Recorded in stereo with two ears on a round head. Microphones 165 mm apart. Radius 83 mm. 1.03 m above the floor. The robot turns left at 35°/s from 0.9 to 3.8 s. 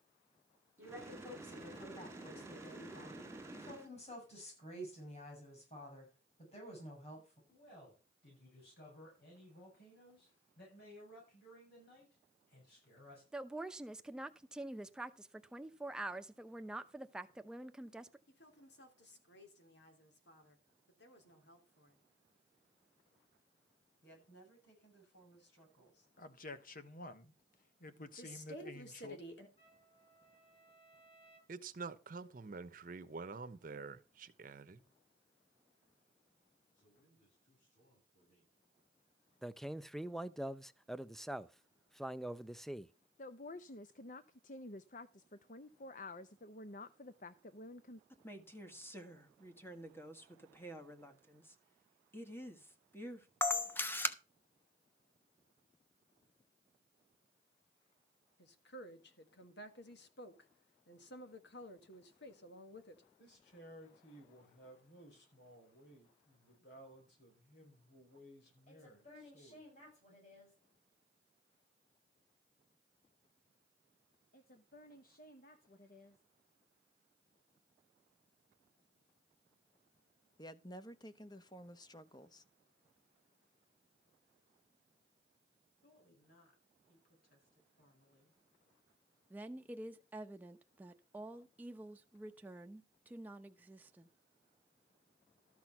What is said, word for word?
He erected hopes he would come back first day. He felt himself disgraced in the eyes of his father, but there was no help for... Well, did you discover any volcanoes that may erupt during the night and scare us? The abortionist could not continue his practice for twenty-four hours if it were not for the fact that women come desperate. He felt himself disgraced in the eyes of his father, but there was no help for it. He had never taken the form of struggles. Objection one. It would seem that Angel... lucidity and... It's not complimentary when I'm there, she added. The wind is too strong for me. There came three white doves out of the south, flying over the sea. The abortionist could not continue his practice for twenty-four hours if it were not for the fact that women come... But my dear sir, returned the ghost with a pale reluctance, it is beautiful. His courage had come back as he spoke, and some of the color to his face along with it. This charity will have no small weight in the balance of him who weighs merit. It's a burning so shame, that's what it is. It's a burning shame, that's what it is. He had never taken the form of struggles. Surely not, he protested formally. Then it is evident that all evils return to non-existence.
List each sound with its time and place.
0.8 s a woman speaking: 160° right, 6.5 m; by 3.4 s 110° left, 6.5 m
3.5 s a woman speaking: 30° left (ahead or behind), 6 m; by 7.4 s 40° left (ahead or behind), 6 m
7.5 s a man speaking: 65° left (ahead or behind), 7 m
13.3 s a woman speaking: 5° right (ahead or behind), 0.7 m
18.3 s a woman speaking: 75° left (ahead or behind), 3 m
24.0 s a woman speaking: 75° left (ahead or behind), 8.5 m
26.2 s a man speaking: 55° left (ahead or behind), 1.3 m
28.2 s a woman speaking: 65° left (ahead or behind), 3 m
29.6 s a trumpet: 40° left (ahead or behind), 7 m
31.5 s a man speaking: 50° right (ahead or behind), 0.9 m
36.7 s a man speaking: 50° left (ahead or behind), 8.5 m
39.4 s a man speaking: 5° left (ahead or behind), 0.5 m
43.2 s a woman speaking: 45° left (ahead or behind), 0.5 m
48.1 s a woman speaking: 15° left (ahead or behind), 1.7 m
53.4 s a camera shutter: 10° left (ahead or behind), 0.6 m
58.4 s a woman speaking: 70° left (ahead or behind), 1.7 m
63.2 s a man speaking: 70° left (ahead or behind), 5 m
68.7 s a woman speaking: 45° left (ahead or behind), 7 m
74.3 s a woman speaking: 50° left (ahead or behind), 1.1 m
80.4 s a woman speaking: 20° left (ahead or behind), 0.8 m
85.8 s a woman speaking: 65° left (ahead or behind), 7 m
89.3 s a woman speaking: 10° right (ahead or behind), 0.7 m